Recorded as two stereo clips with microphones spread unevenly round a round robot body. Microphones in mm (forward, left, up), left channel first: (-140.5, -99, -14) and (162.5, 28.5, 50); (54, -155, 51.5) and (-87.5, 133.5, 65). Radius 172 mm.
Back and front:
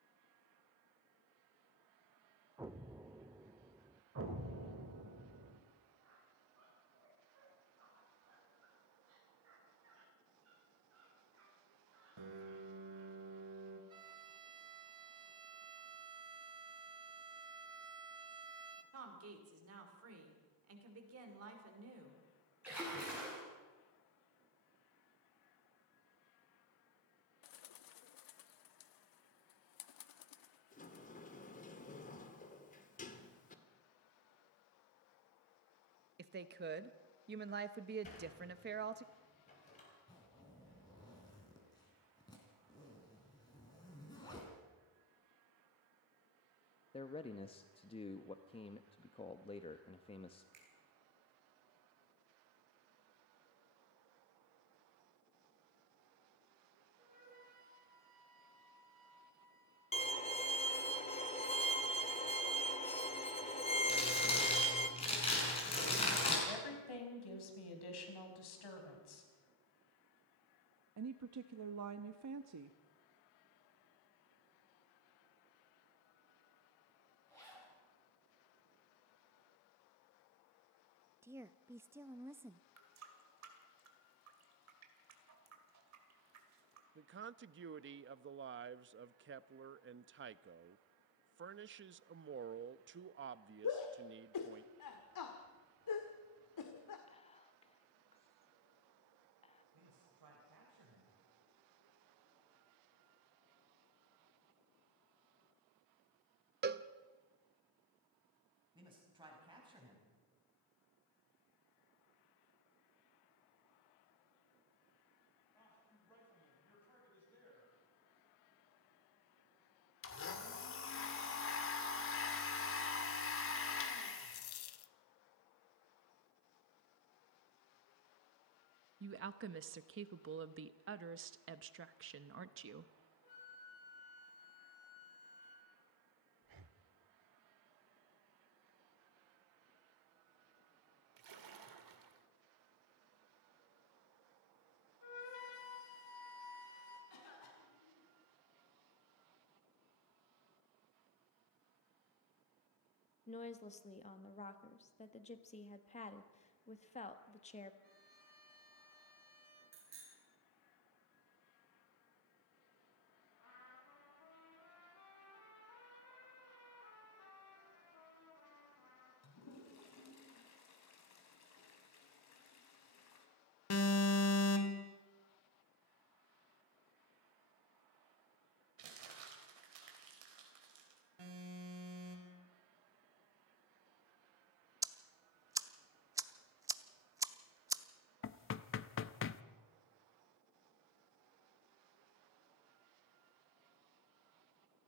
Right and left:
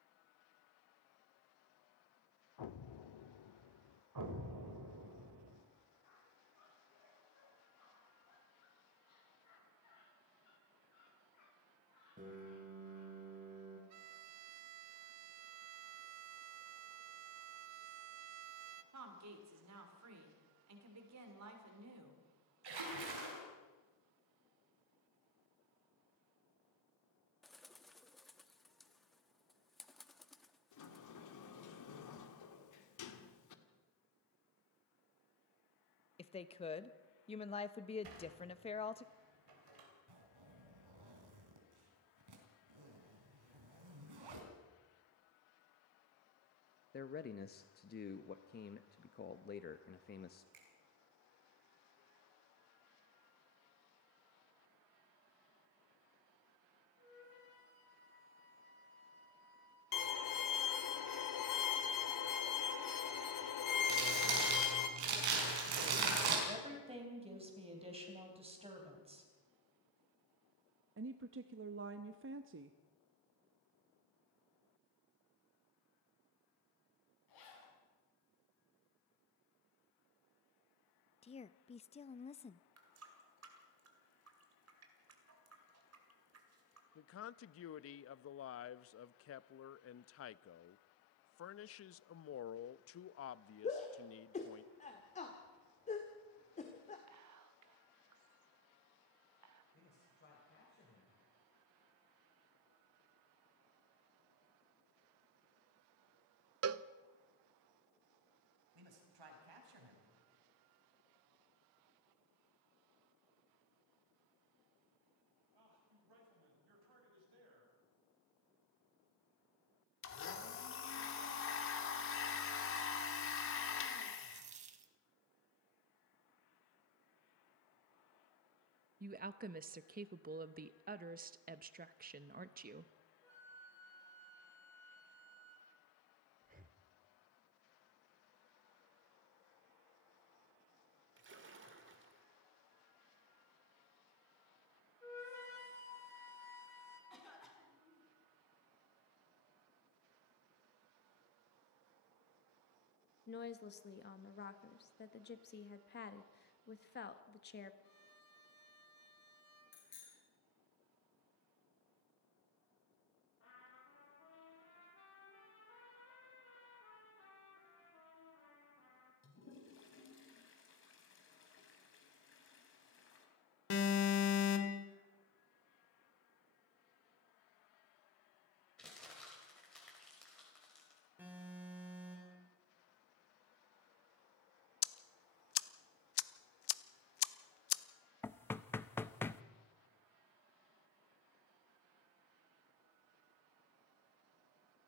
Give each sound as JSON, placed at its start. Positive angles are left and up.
{"t": 2.6, "sound": "an explosion", "azimuth_deg": -50, "distance_m": 0.6}
{"t": 4.2, "sound": "an explosion", "azimuth_deg": 80, "distance_m": 2.0}
{"t": 6.0, "sound": "a squeak", "azimuth_deg": -25, "distance_m": 8.5}
{"t": 12.2, "sound": "a piano", "azimuth_deg": 50, "distance_m": 3.5}
{"t": 13.9, "sound": "a violin", "azimuth_deg": 90, "distance_m": 0.7}
{"t": 18.9, "sound": "a woman speaking", "azimuth_deg": 75, "distance_m": 3.5}
{"t": 22.6, "sound": "a splash", "azimuth_deg": 110, "distance_m": 6.5}
{"t": 27.4, "sound": "a bird", "azimuth_deg": -155, "distance_m": 0.8}
{"t": 30.7, "sound": "a sliding door", "azimuth_deg": -95, "distance_m": 1.8}
{"t": 36.2, "sound": "a woman speaking", "azimuth_deg": -25, "distance_m": 0.8}
{"t": 38.0, "sound": "a sliding door", "azimuth_deg": 135, "distance_m": 4.0}
{"t": 40.1, "sound": "a zipper", "azimuth_deg": 125, "distance_m": 3.5}
{"t": 46.9, "sound": "a man speaking", "azimuth_deg": -105, "distance_m": 0.8}
{"t": 50.5, "sound": "a finger snap", "azimuth_deg": 90, "distance_m": 4.5}
{"t": 57.0, "sound": "a flute", "azimuth_deg": -40, "distance_m": 7.5}
{"t": 59.9, "sound": "a violin", "azimuth_deg": -85, "distance_m": 2.5}
{"t": 63.9, "sound": "crumpling", "azimuth_deg": 130, "distance_m": 5.0}
{"t": 66.5, "sound": "a woman speaking", "azimuth_deg": -170, "distance_m": 4.5}
{"t": 71.0, "sound": "a woman speaking", "azimuth_deg": 70, "distance_m": 0.7}
{"t": 77.3, "sound": "a zipper", "azimuth_deg": -75, "distance_m": 7.5}
{"t": 81.2, "sound": "a woman speaking", "azimuth_deg": -75, "distance_m": 0.5}
{"t": 82.8, "sound": "a running tap", "azimuth_deg": 70, "distance_m": 2.5}
{"t": 87.0, "sound": "a man speaking", "azimuth_deg": -35, "distance_m": 0.6}
{"t": 93.6, "sound": "a shout", "azimuth_deg": -130, "distance_m": 1.8}
{"t": 97.1, "sound": "whispering", "azimuth_deg": 140, "distance_m": 0.7}
{"t": 99.7, "sound": "a man speaking", "azimuth_deg": -5, "distance_m": 4.0}
{"t": 106.6, "sound": "a cowbell", "azimuth_deg": 85, "distance_m": 0.6}
{"t": 108.8, "sound": "a man speaking", "azimuth_deg": 100, "distance_m": 5.5}
{"t": 115.5, "sound": "a man speaking", "azimuth_deg": 120, "distance_m": 6.5}
{"t": 120.0, "sound": "a blender", "azimuth_deg": -110, "distance_m": 2.5}
{"t": 124.2, "sound": "a dropped coin", "azimuth_deg": 165, "distance_m": 0.7}
{"t": 129.0, "sound": "a woman speaking", "azimuth_deg": 70, "distance_m": 0.7}
{"t": 133.2, "sound": "a flute", "azimuth_deg": -145, "distance_m": 4.5}
{"t": 136.4, "sound": "breathing", "azimuth_deg": 50, "distance_m": 0.9}
{"t": 141.2, "sound": "a splash", "azimuth_deg": 60, "distance_m": 1.8}
{"t": 145.0, "sound": "a flute", "azimuth_deg": -145, "distance_m": 3.5}
{"t": 147.1, "sound": "a cough", "azimuth_deg": -155, "distance_m": 6.5}
{"t": 153.3, "sound": "a woman speaking", "azimuth_deg": -105, "distance_m": 1.3}
{"t": 157.8, "sound": "a violin", "azimuth_deg": -40, "distance_m": 7.0}
{"t": 159.7, "sound": "a bicycle bell", "azimuth_deg": -25, "distance_m": 9.0}
{"t": 163.4, "sound": "a trumpet", "azimuth_deg": -115, "distance_m": 5.5}
{"t": 169.2, "sound": "a toilet flushing", "azimuth_deg": -115, "distance_m": 3.5}
{"t": 173.7, "sound": "an alarm", "azimuth_deg": -110, "distance_m": 1.9}
{"t": 178.8, "sound": "crumpling", "azimuth_deg": 25, "distance_m": 4.5}
{"t": 181.2, "sound": "an alarm", "azimuth_deg": 30, "distance_m": 4.5}
{"t": 184.8, "sound": "ticking", "azimuth_deg": -60, "distance_m": 0.7}
{"t": 188.2, "sound": "knocking", "azimuth_deg": -145, "distance_m": 0.7}